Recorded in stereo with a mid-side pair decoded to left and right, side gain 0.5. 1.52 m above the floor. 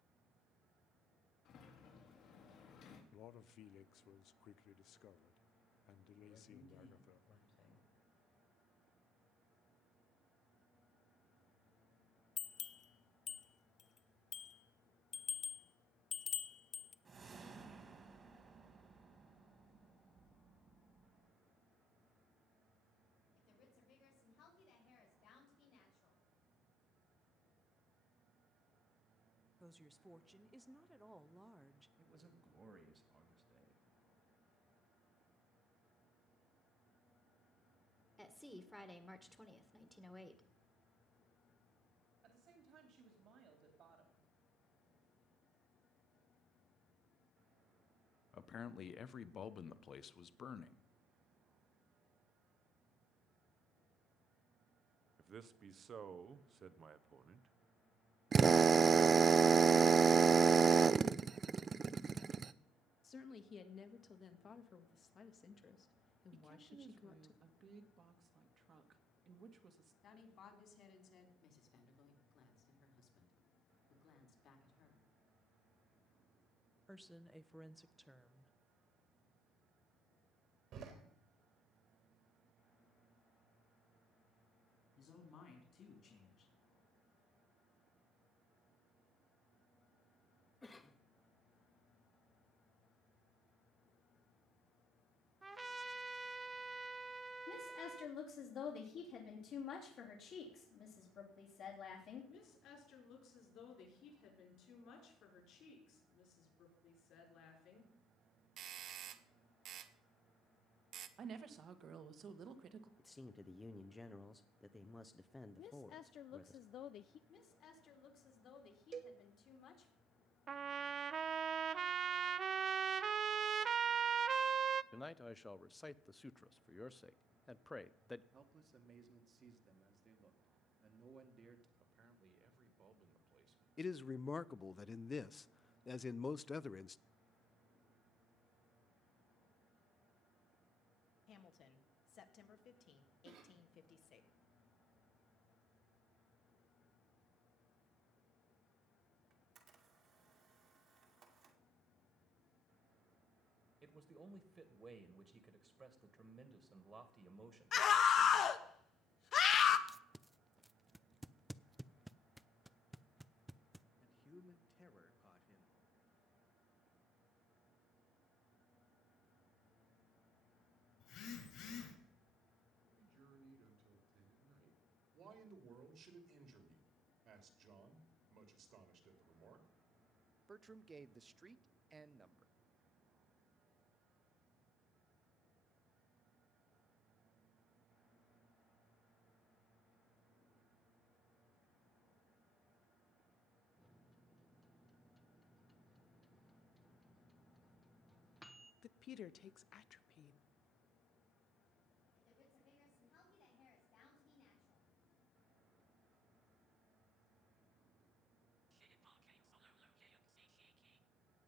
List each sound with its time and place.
1.4 s a sliding door: 65° left, 3 m
3.1 s a man speaking: 65° left, 0.7 m
6.2 s a man speaking: 70° left, 4.5 m
12.4 s a bell: 45° left, 0.9 m
17.1 s a whoosh: 35° right, 2.5 m
23.4 s a woman speaking: 70° left, 5.5 m
29.6 s a woman speaking: 10° right, 0.8 m
32.0 s a man speaking: 30° right, 2 m
38.2 s a woman speaking: 5° left, 1.8 m
42.2 s a woman speaking: 60° right, 3.5 m
48.3 s a man speaking: 50° left, 0.9 m
55.2 s a man speaking: 45° right, 1.1 m
58.3 s a drill: 35° right, 0.6 m
63.0 s a woman speaking: 40° left, 1.8 m
66.3 s a woman speaking: 45° right, 1.8 m
70.0 s a woman speaking: 60° left, 4 m
71.4 s a woman speaking: 60° left, 3 m
76.9 s a woman speaking: 5° right, 1.1 m
80.7 s a door slam: 65° right, 3.5 m
85.0 s a man speaking: 55° left, 3.5 m
90.6 s a cough: 20° left, 1.5 m
95.4 s a trumpet: 20° right, 1.1 m
97.5 s a woman speaking: 70° left, 3.5 m
102.3 s a woman speaking: 65° left, 5.5 m
108.6 s a doorbell: 65° right, 0.9 m
111.2 s a woman speaking: 50° right, 1.7 m
113.0 s a man speaking: 15° left, 0.9 m
115.6 s a woman speaking: 60° left, 0.6 m
117.3 s a woman speaking: 60° left, 3.5 m
118.9 s a cowbell: 45° right, 1.8 m
120.5 s a trumpet: 45° right, 0.6 m
124.9 s a man speaking: 15° left, 0.7 m
128.3 s a man speaking: 40° right, 1.9 m
131.8 s a man speaking: 50° right, 2.5 m
133.8 s a man speaking: 30° left, 0.5 m
141.3 s a woman speaking: 60° left, 1.8 m
143.2 s a cough: 70° right, 3 m
149.3 s a camera shutter: 55° right, 2.5 m
153.8 s a man speaking: 30° right, 2 m
157.7 s a scream: 55° left, 1.4 m
159.9 s tape being pulled: 5° right, 0.5 m
164.0 s a man speaking: 20° left, 1.4 m
171.0 s a phone buzzing: 70° left, 6 m
172.9 s a man speaking: 70° right, 4.5 m
175.1 s a man speaking: 60° right, 3 m
180.5 s a man speaking: 30° right, 0.7 m
193.8 s a microwave: straight ahead, 1.2 m
198.8 s a woman speaking: 60° left, 0.7 m
202.2 s a woman speaking: 60° left, 4 m
208.7 s whispering: 30° right, 1.5 m